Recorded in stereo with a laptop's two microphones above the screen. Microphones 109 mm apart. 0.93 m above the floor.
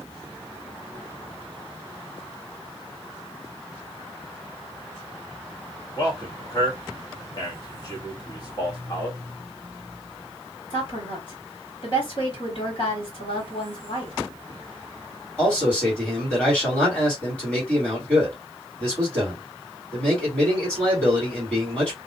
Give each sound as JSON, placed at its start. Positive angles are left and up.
{"t": 6.0, "sound": "a man speaking", "side_deg": 40, "distance_m": 1.5}
{"t": 10.7, "sound": "a woman speaking", "side_deg": 45, "distance_m": 1.7}
{"t": 15.4, "sound": "a man speaking", "side_deg": 10, "distance_m": 1.9}